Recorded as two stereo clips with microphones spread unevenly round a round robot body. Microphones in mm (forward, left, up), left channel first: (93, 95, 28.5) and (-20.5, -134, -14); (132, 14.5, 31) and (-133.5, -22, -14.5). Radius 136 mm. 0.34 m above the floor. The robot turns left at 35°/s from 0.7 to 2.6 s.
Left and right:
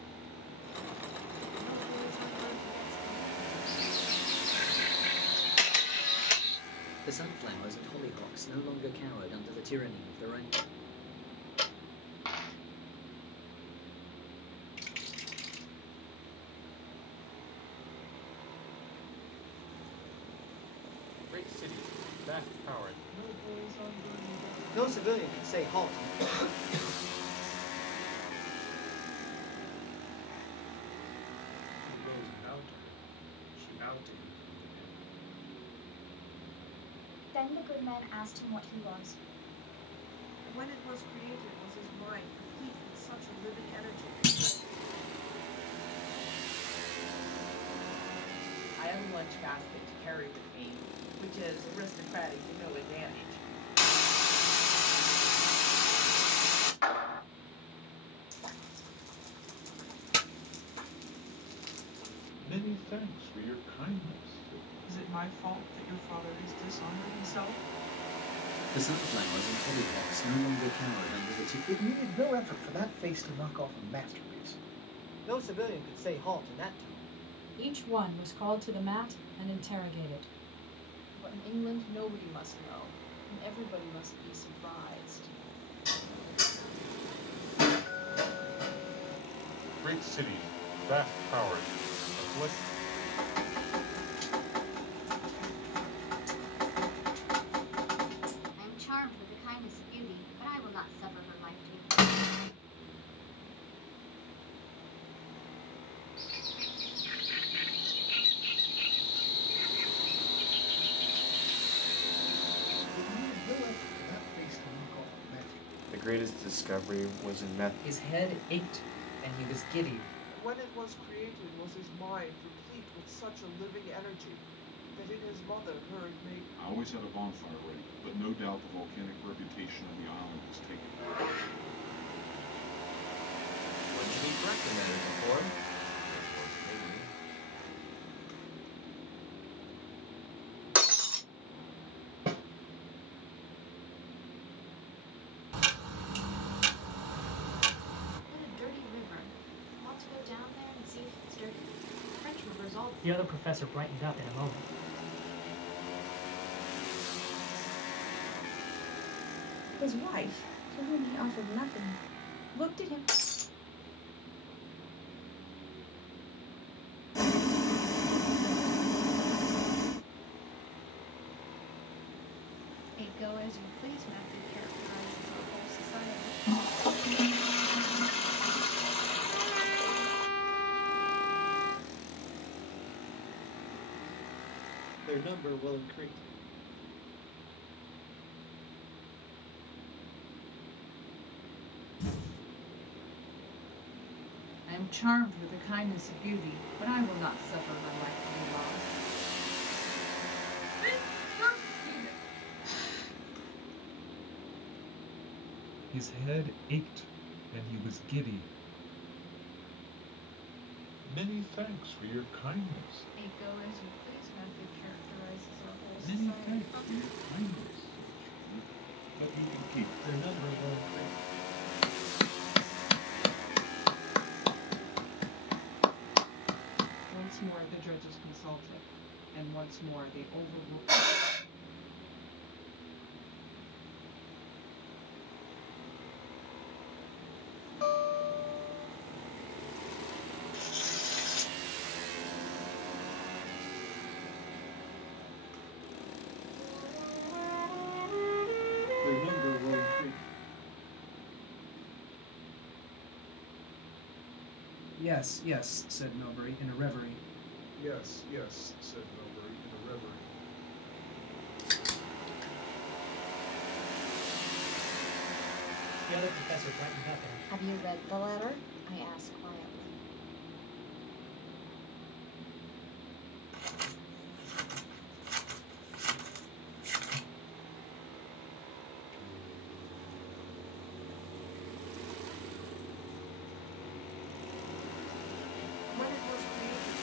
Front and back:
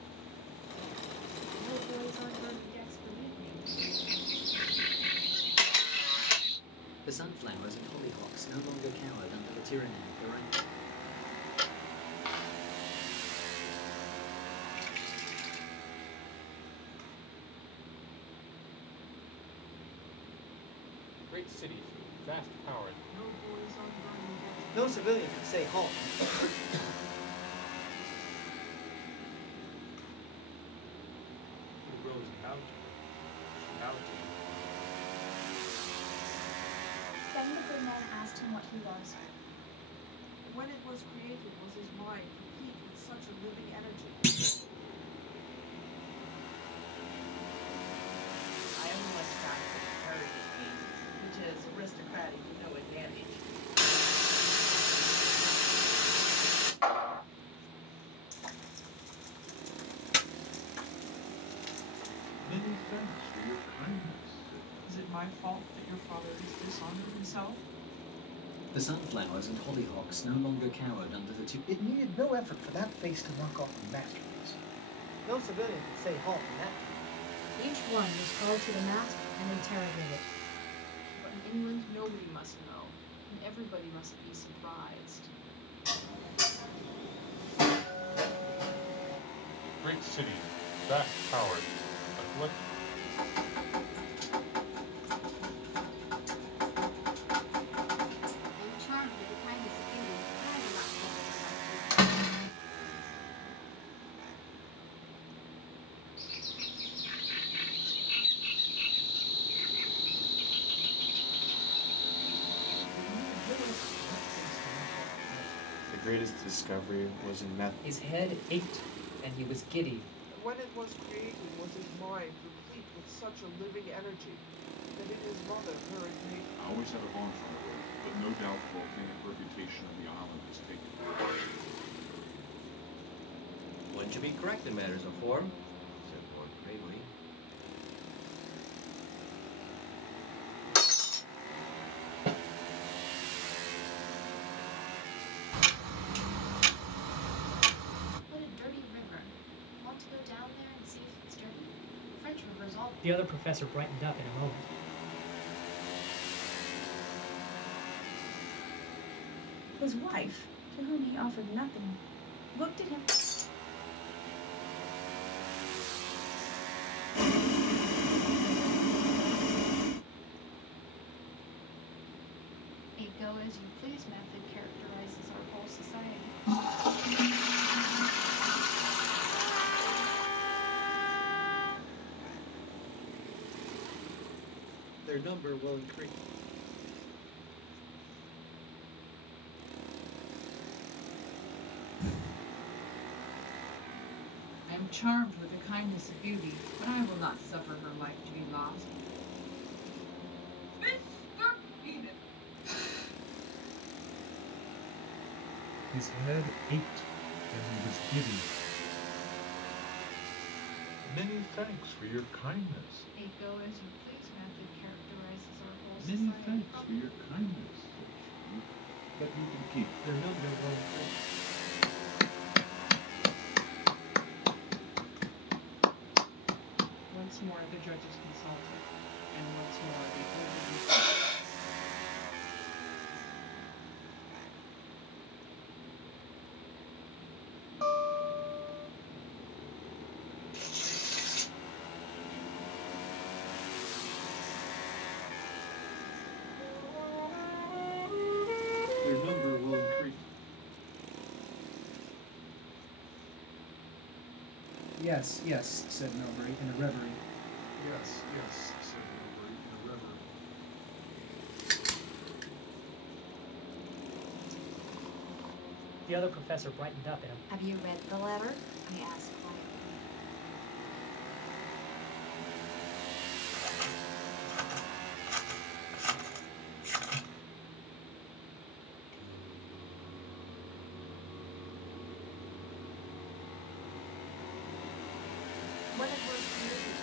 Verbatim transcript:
The sunflowers and hollyhocks no longer cowered under the tyranny of the rain. Great cities, vast power. No civilian can say halt. The road mountain, mountain. Then the good man asked him what he was. When it was created, was his mind complete with such a living energy? I am less factor to carry with me, which is aristocratic to no advantage. Many thanks for your kindness. Is it my fault that your father has dishonored himself? The sunflowers and hollyhocks no longer cowered under the tyranny. It needed no effort for that face to knock off a masterpiece. No civilian could say halt in that case. Each one was called to the mat and interrogated. But in England, nobody must know, and everybody must be surprised. Great cities, vast powers, but what? I am charmed with the kindness of England, but I will not suffer her life to be taken. The greatest discovery was in method. His head ached, and he was giddy. When it was created, was his mind complete with such a living energy that in his mother her it made. I always had a bonfire ready, but no doubt the volcanic reputation of the island is taken. When should be correct in matters of form? Therefore, namely. Down there and see if it's dirty. French rivers all. The other professor brightened up in a moment. His wife, to whom he offered nothing, looked at him. A go-as-you-please method characterizes our whole society. Their number will increase. I am charmed with the kindness of beauty, but I will not suffer her life to be lost. His head ached, and he was giddy. Many thanks for your kindness. A go-as-you-please method characterizes our whole society. Many thanks for your kindness, but you can keep. Their number will increase. Once more the judges consulted, and once more the overview. Yes, yes, said Milbury in a reverie. Yes, yes, said Milbury in a reverie. The other professor brightened up and... Have you read the letter? I asked quietly. When it was created,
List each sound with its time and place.
1.6 s a woman speaking: 110° left, 1.9 m; by 4.0 s 75° left, 1.9 m
3.7 s a bird: 5° left, 4.5 m
5.6 s a camera shutter: straight ahead, 1.4 m
7.1 s a man speaking: 25° left, 1.0 m
10.5 s ticking: straight ahead, 1.0 m
12.2 s a dropped coin: 10° right, 1.4 m
14.8 s a rattle: 5° left, 4 m
21.3 s a man speaking: 65° right, 1.1 m
23.1 s a woman speaking: 90° right, 1.3 m
24.7 s a man speaking: 35° left, 1.2 m
26.2 s a cough: 25° right, 2.5 m
31.8 s a man speaking: 5° left, 4.5 m
37.3 s a woman speaking: 45° left, 1.7 m
40.4 s a woman speaking: straight ahead, 4 m
44.2 s a clunk: 80° left, 1.7 m
48.8 s a woman speaking: 25° right, 3.5 m
53.8 s a hiss: 55° left, 1.1 m
56.8 s a clap: 15° left, 3.5 m
58.3 s frying: 45° right, 2.5 m
62.4 s a man speaking: 5° left, 1.7 m
64.9 s a woman speaking: 30° left, 3.5 m
68.7 s a man speaking: 20° left, 2 m
71.7 s a man speaking: 45° right, 1.8 m
75.3 s a man speaking: 160° left, 0.8 m
77.6 s a woman speaking: 160° right, 1.2 m
81.2 s a woman speaking: 10° right, 1.9 m
85.8 s dishes clattering: 20° left, 2.5 m
89.8 s a man speaking: 65° right, 1.5 m
92.7 s dripping: 30° right, 3 m
98.6 s a woman speaking: 65° left, 2.5 m
101.9 s a door slam: 45° left, 2 m
106.2 s a bird: 10° left, 3.5 m
112.9 s a man speaking: 30° left, 1.6 m
115.9 s a man speaking: 50° right, 1.0 m
117.8 s a man speaking: 75° left, 1.6 m
120.3 s a woman speaking: 55° left, 1.4 m
126.6 s a man speaking: 15° left, 4 m
131.0 s dishes clattering: 5° left, 1.1 m
133.9 s a man speaking: 50° left, 1.3 m
140.8 s breaking glass: 30° right, 2.0 m
142.3 s a snare drum: 145° right, 1.1 m
145.5 s ticking: 160° right, 0.7 m
148.3 s a woman speaking: 35° right, 3.5 m
153.0 s a man speaking: 175° right, 1.1 m
159.8 s a woman speaking: 15° right, 1.5 m
163.1 s breaking glass: 50° left, 1.4 m
167.2 s boiling: 15° right, 0.7 m
173.0 s a woman speaking: 15° left, 1.8 m
176.5 s a toilet flushing: 5° right, 0.6 m
179.3 s a trumpet: 25° right, 1.7 m
185.1 s a man speaking: 25° left, 0.8 m
192.0 s an explosion: 70° left, 1.8 m
194.7 s a woman speaking: 45° right, 2.5 m
200.8 s a shout: 45° right, 3 m
202.6 s breathing: 65° left, 2 m
205.9 s a man speaking: 155° right, 1.3 m
211.0 s a man speaking: 85° right, 1.1 m
213.2 s a woman speaking: 35° left, 1.7 m
216.0 s a man speaking: 75° left, 2.5 m
220.0 s a man speaking: 40° left, 1.8 m
221.8 s a clap: 5° left, 0.6 m
227.1 s a woman speaking: 25° right, 3 m
230.9 s breathing: 70° right, 1.5 m
237.8 s a guitar: 70° left, 1.7 m
240.5 s tearing paper: 55° left, 1.1 m
246.6 s a flute: 65° right, 1.0 m
249.0 s a man speaking: 10° right, 2 m
255.0 s a man speaking: 70° left, 1.8 m
257.8 s a man speaking: 10° right, 3.5 m
261.6 s a crack: 130° left, 1.4 m
266.1 s a man speaking: 110° right, 1.0 m
267.5 s a woman speaking: 15° right, 1.3 m
273.5 s scissors: 80° right, 1.0 m
279.1 s singing: 50° right, 1.9 m
285.9 s a woman speaking: 20° left, 3 m